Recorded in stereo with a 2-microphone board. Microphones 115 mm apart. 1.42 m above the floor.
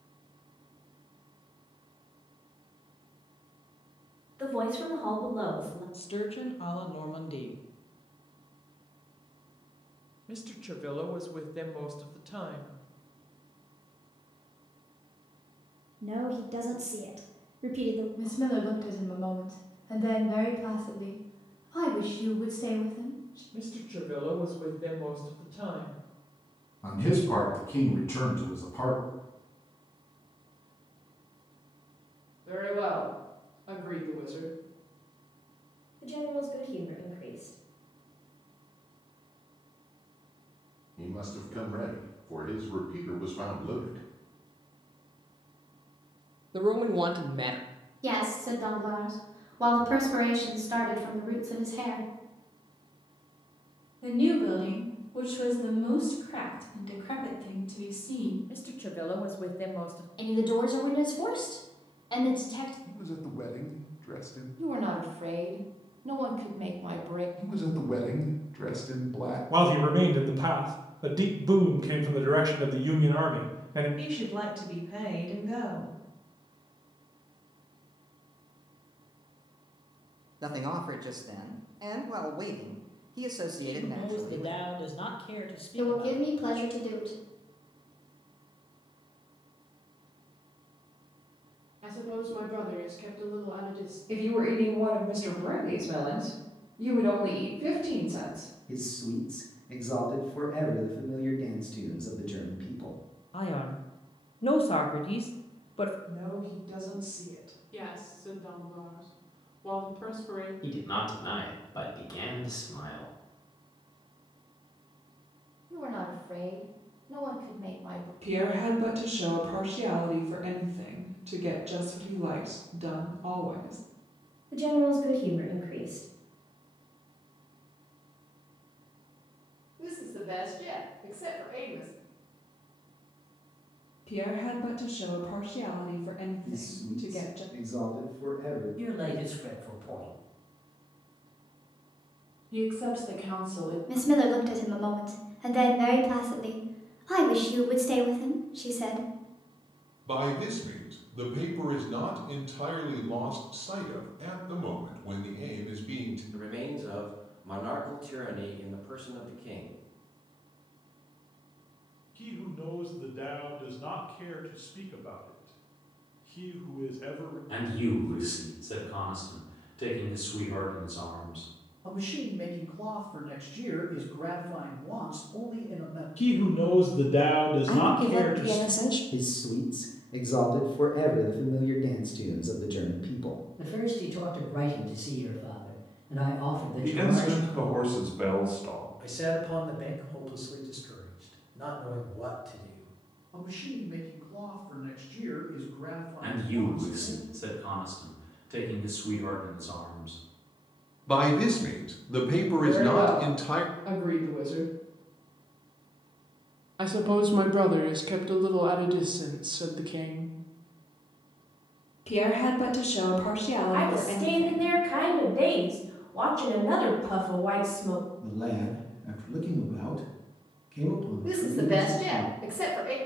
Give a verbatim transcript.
The voice from the hall below selected sturgeon à la Normandie. Mister Travilla was with them most of the time. No, he doesn't see it, repeated the... Miss Miller looked at him a moment, and then very placidly, I wish you would stay with him. Mister Travilla was with them most of the time. On his part, the king returned to his apartment. Very well, agreed the wizard. The general's good humor increased. He must have come ready, for his repeater was found loaded. The Roman wanted men. Yes, said Danglars, while the perspiration started from the roots of his hair. The new building, which was the most cracked and decrepit thing to be seen. Mister Travilla was with them most of... Any of the doors or windows forced? And the detective... He was at the wedding, dressed in... You were not afraid. No one could make my break. He was at the wedding, dressed in black. While he remained at the path, a deep boom came from the direction of the Union Army, and... He should like to be paid and go. Nothing offered just then, and while waiting, he associated naturally. He knows the Dow does not care to speak. It will give me pleasure to do it. I suppose my brother is kept a little at a distance. If you were eating one of Mister Bradley's melons, you would only eat fifteen cents. His sweets exalted forever the familiar dance tunes of the German people. Ion. No, Socrates, but... No, he doesn't see it. Yes, said Danglars, while the perspiration... He did not deny it, but began to smile. You were not afraid. No one could make my... Pierre had but to show a partiality for anything to get just what he liked done always. The general's good humor increased. This is the best yet, except for Amos. Pierre had but to show a partiality for anything to get just... exalted forever. Your latest fretful point. He accepts the counsel with... Miss Miller looked at him a moment, and then very placidly, I wish you would stay with him, she said. By this means, the paper is not entirely lost sight of at the moment when the aim is being... The remains of monarchical tyranny in the person of the king. He who knows the Tao does not care to speak about it. He who is ever... And you, Lucy, said Coniston, taking his sweetheart in his arms. A machine making cloth for next year is gratifying wants only in a... He who knows the Tao does I not care to... His sweets exalted forever the familiar dance tunes of the German people. The first he talked of writing to see your father, and I offered that... The instant the horse's bell stopped. I sat upon the bank hopelessly discouraged, not knowing what to do. A machine making cloth for next year is gratifying... And you, Lucy, said Coniston, taking his sweetheart in his arms. By this means, the paper is Very not well. entire... Agreed the wizard. I suppose my brother is kept a little at a distance, said the king. Pierre had but to show a partiality... I was standing there kind of dazed, watching another puff of white smoke. The lad, after looking about, came upon... This is the best yet, except for...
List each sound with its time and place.
4.4 s a woman speaking: 10° right (ahead or behind), 1.4 m
5.9 s a woman speaking: 60° left (ahead or behind), 0.5 m
10.3 s a woman speaking: 5° right (ahead or behind), 0.7 m
16.0 s a woman speaking: 80° right, 0.6 m
18.2 s a woman speaking: 35° left (ahead or behind), 1.4 m
23.5 s a woman speaking: 15° right (ahead or behind), 2 m
26.8 s a man speaking: 20° left (ahead or behind), 1.2 m
32.5 s a woman speaking: 55° right (ahead or behind), 2 m
36.0 s a woman speaking: 70° left (ahead or behind), 1.2 m
41.0 s a man speaking: centre (ahead or behind), 1.6 m
46.5 s a man speaking: 45° right (ahead or behind), 0.5 m
48.0 s a woman speaking: 30° right (ahead or behind), 1.6 m
54.0 s a woman speaking: 50° left (ahead or behind), 1.5 m
58.5 s a woman speaking: 20° left (ahead or behind), 0.7 m
60.2 s a woman speaking: 40° left (ahead or behind), 1.0 m
62.9 s a man speaking: 25° left (ahead or behind), 0.7 m
64.6 s a woman speaking: 70° right (ahead or behind), 0.7 m
67.4 s a man speaking: centre (ahead or behind), 1.3 m
69.5 s a man speaking: 35° right (ahead or behind), 0.7 m
74.0 s a woman speaking: 10° right (ahead or behind), 2.0 m
80.4 s a man speaking: 35° right (ahead or behind), 0.6 m
83.6 s a man speaking: 55° left (ahead or behind), 0.7 m
85.8 s a woman speaking: 50° left (ahead or behind), 1.0 m
91.8 s a woman speaking: 70° right (ahead or behind), 0.9 m
94.1 s a woman speaking: 50° right (ahead or behind), 1.4 m
98.7 s a man speaking: 10° left (ahead or behind), 1.3 m
103.3 s a man speaking: 60° left (ahead or behind), 0.6 m
106.1 s a woman speaking: 45° right (ahead or behind), 1.6 m
107.7 s a woman speaking: 10° left (ahead or behind), 1.0 m
110.6 s a man speaking: 35° left (ahead or behind), 1.2 m
115.7 s a woman speaking: 35° right (ahead or behind), 2.5 m
118.2 s a woman speaking: 75° right (ahead or behind), 0.8 m
124.5 s a woman speaking: 30° right (ahead or behind), 2.0 m
129.8 s a woman speaking: 60° right (ahead or behind), 1.5 m
134.1 s a woman speaking: 75° left (ahead or behind), 0.6 m
136.4 s a man speaking: 60° right (ahead or behind), 2 m
138.8 s a man speaking: 15° right (ahead or behind), 2 m
142.5 s a woman speaking: 15° right (ahead or behind), 2 m
143.9 s a woman speaking: centre (ahead or behind), 1.0 m
150.1 s a man speaking: 65° right (ahead or behind), 1.0 m
156.3 s a man speaking: 10° right (ahead or behind), 2.5 m
162.2 s a man speaking: 15° left (ahead or behind), 1.1 m
167.5 s a man speaking: 60° left (ahead or behind), 1.3 m
171.8 s a man speaking: 65° right (ahead or behind), 1.5 m
176.2 s a man speaking: 75° left (ahead or behind), 0.5 m
177.7 s a woman speaking: 40° left (ahead or behind), 0.6 m
179.1 s a man speaking: 45° left (ahead or behind), 0.8 m
183.6 s a man speaking: 25° left (ahead or behind), 1.3 m
186.8 s a man speaking: 10° right (ahead or behind), 1.1 m
189.0 s a man speaking: centre (ahead or behind), 1.2 m
193.3 s a man speaking: 50° right (ahead or behind), 1.6 m
196.2 s a man speaking: 25° right (ahead or behind), 1.6 m
201.1 s a man speaking: 10° left (ahead or behind), 0.8 m
202.6 s a woman speaking: 40° right (ahead or behind), 2 m
206.8 s a woman speaking: 45° right (ahead or behind), 0.6 m
212.1 s a woman speaking: 75° left (ahead or behind), 0.8 m
213.7 s a woman speaking: 30° right (ahead or behind), 2.5 m
218.2 s a man speaking: 5° left (ahead or behind), 1.8 m
221.2 s a woman speaking: 10° right (ahead or behind), 1.6 m